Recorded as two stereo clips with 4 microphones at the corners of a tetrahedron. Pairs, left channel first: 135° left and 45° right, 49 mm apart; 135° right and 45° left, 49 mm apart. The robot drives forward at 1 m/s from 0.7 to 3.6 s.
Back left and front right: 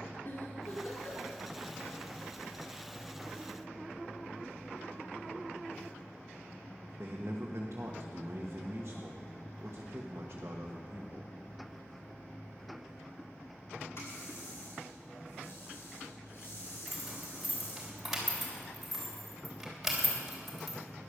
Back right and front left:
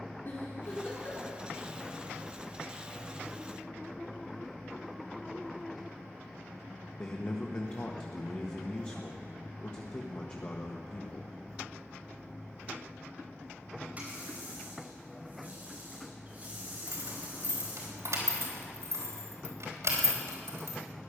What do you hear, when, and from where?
0.2 s a giggle: straight behind, 5.5 m
7.0 s a man speaking: 85° right, 1.4 m
14.0 s a running tap: 105° left, 4.5 m
16.9 s keys jangling: 45° left, 3.5 m